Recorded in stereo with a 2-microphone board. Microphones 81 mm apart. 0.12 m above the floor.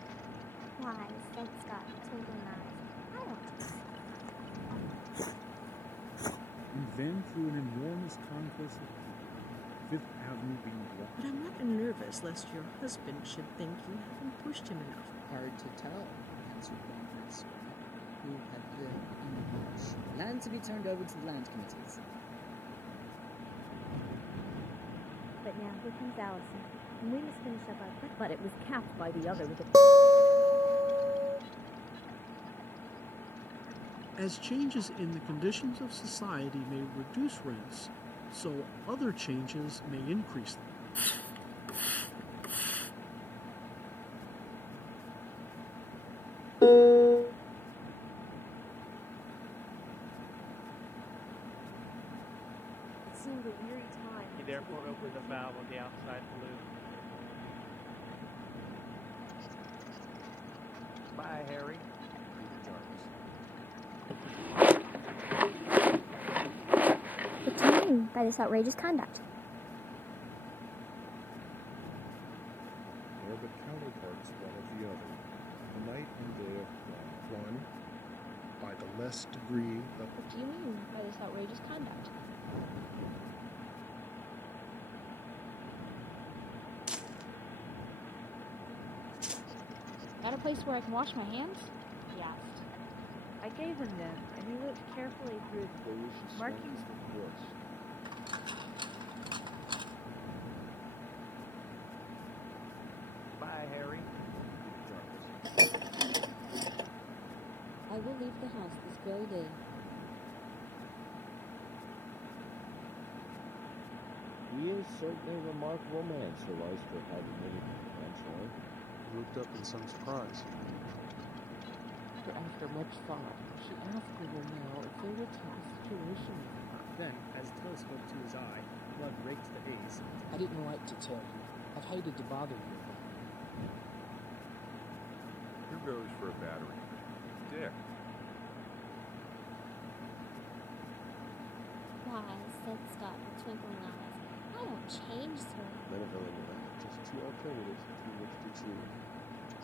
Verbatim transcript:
Why, Sexka, tudo mais. And then through an enormous concourse of Fifth Avenue being blocked. But I'm rather nervous lest your husband should think you haven't pushed him enough. Hard to tell, answered Bonfils, who had the English land to be turned over to the land committees. But now here comes Allison, and we must finish up our breakfast. But it was capped by the other with a... As changes in the conditions of society may reduce rents, so other changes may increase them. It seemed a weary time. He therefore opened the valve of the outside balloon. Bye, Harry. What do you mean by this outrageous conduct? They are the counterparts one of the other, the night and day of one, by the less degree of... What do you mean by this outrageous conduct? Got a place where I can wash my hands? He asked. I gave him them, and he looked carefully through the markings. Bye, Harry. I will leave the house this very day. He is certainly a remarkable man, Sir Leicester, for having made it intentionally. He looked up in some surprise. After much thought, she asked Romeo if they would tell the situation with her. Then, as the telescope to his eye, blood raked the haze. I didn't like to tell you. I've hated to bother you. Who goes for a battery? Dick. Why, said Scott with twinkling eyes. I don't change, sir. None of them are just two alternatives between which to choose.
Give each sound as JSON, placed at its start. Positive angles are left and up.
{"t": 0.8, "sound": "a woman speaking", "side_deg": 0}
{"t": 3.6, "sound": "a whoosh", "side_deg": 50}
{"t": 6.7, "sound": "a man speaking", "side_deg": 40}
{"t": 11.2, "sound": "a woman speaking", "side_deg": 0}
{"t": 15.3, "sound": "a woman speaking", "side_deg": 50}
{"t": 20.1, "sound": "a man speaking", "side_deg": -40}
{"t": 25.4, "sound": "a woman speaking", "side_deg": 10}
{"t": 28.2, "sound": "a woman speaking", "side_deg": 20}
{"t": 29.7, "sound": "a guitar", "side_deg": -45}
{"t": 34.2, "sound": "a man speaking", "side_deg": 5}
{"t": 41.0, "sound": "a splash", "side_deg": 20}
{"t": 46.6, "sound": "a piano", "side_deg": 45}
{"t": 53.1, "sound": "a woman speaking", "side_deg": 35}
{"t": 54.4, "sound": "a man speaking", "side_deg": -10}
{"t": 61.1, "sound": "a man speaking", "side_deg": 10}
{"t": 64.1, "sound": "a drawer", "side_deg": -20}
{"t": 67.5, "sound": "a woman speaking", "side_deg": -20}
{"t": 73.2, "sound": "a man speaking", "side_deg": -40}
{"t": 77.3, "sound": "a man speaking", "side_deg": 0}
{"t": 80.2, "sound": "a woman speaking", "side_deg": -75}
{"t": 86.9, "sound": "crumpling", "side_deg": -10}
{"t": 90.2, "sound": "a woman speaking", "side_deg": -75}
{"t": 93.4, "sound": "a woman speaking", "side_deg": 0}
{"t": 95.8, "sound": "a man speaking", "side_deg": -80}
{"t": 98.0, "sound": "a dropped coin", "side_deg": -75}
{"t": 103.3, "sound": "a man speaking", "side_deg": 35}
{"t": 105.5, "sound": "dishes clattering", "side_deg": -60}
{"t": 107.9, "sound": "a woman speaking", "side_deg": -75}
{"t": 114.5, "sound": "a man speaking", "side_deg": -50}
{"t": 119.0, "sound": "a man speaking", "side_deg": -50}
{"t": 122.3, "sound": "a woman speaking", "side_deg": -65}
{"t": 127.0, "sound": "a man speaking", "side_deg": 50}
{"t": 130.3, "sound": "a man speaking", "side_deg": 70}
{"t": 135.7, "sound": "a man speaking", "side_deg": 10}
{"t": 142.1, "sound": "a woman speaking", "side_deg": -5}
{"t": 145.8, "sound": "a man speaking", "side_deg": 60}